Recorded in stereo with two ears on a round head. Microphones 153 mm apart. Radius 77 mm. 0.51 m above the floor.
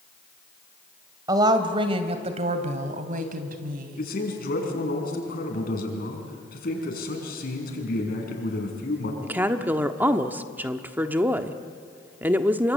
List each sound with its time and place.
1.3 s a woman speaking: 20° right (ahead or behind), 2 m; by 4.0 s 55° right (ahead or behind), 3.5 m
4.0 s a man speaking: 55° left (ahead or behind), 6 m
9.2 s a woman speaking: 10° right (ahead or behind), 1.0 m